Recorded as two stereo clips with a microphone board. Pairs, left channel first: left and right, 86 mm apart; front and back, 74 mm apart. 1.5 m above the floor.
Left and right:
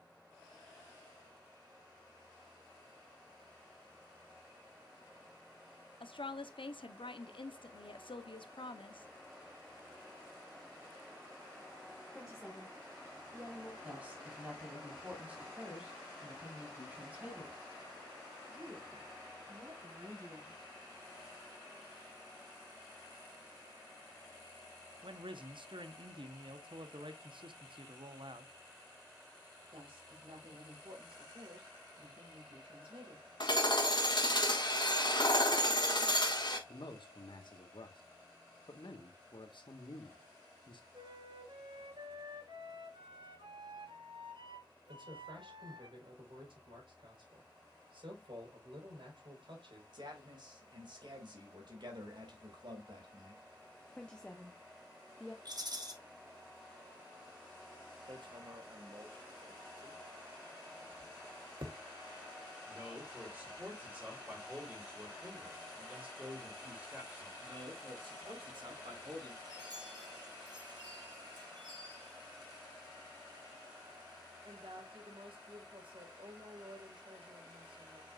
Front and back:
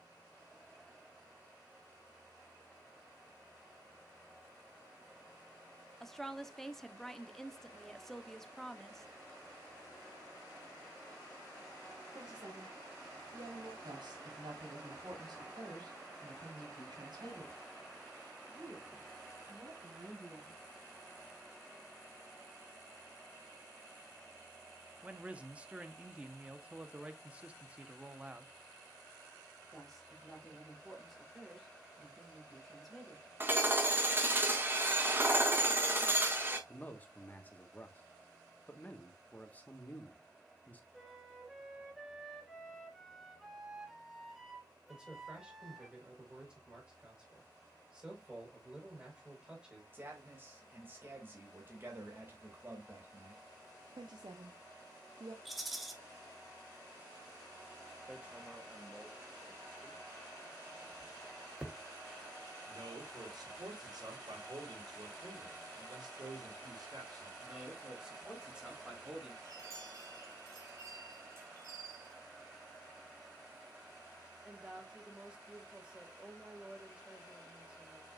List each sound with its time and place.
6.0 s a woman speaking: 85° left, 0.8 m
12.1 s a woman speaking: 175° left, 1.8 m
13.8 s a woman speaking: 165° right, 4.5 m
18.5 s a woman speaking: 135° right, 1.4 m
25.0 s a man speaking: 105° right, 0.9 m
29.7 s a woman speaking: 90° right, 2.0 m
33.4 s hammering: 120° left, 1.7 m
36.7 s a man speaking: 65° left, 1.4 m
40.9 s a flute: 90° right, 1.7 m
44.9 s a man speaking: 105° right, 4.5 m
49.9 s a man speaking: 120° right, 2.5 m
53.9 s a woman speaking: 170° left, 0.7 m
55.5 s a rattle: 90° right, 1.4 m
58.1 s hammering: 105° right, 1.1 m
62.7 s a man speaking: 160° right, 4.5 m
67.4 s a man speaking: 105° right, 4.5 m
69.4 s a chime: 130° right, 2.5 m
74.5 s a woman speaking: 105° right, 1.9 m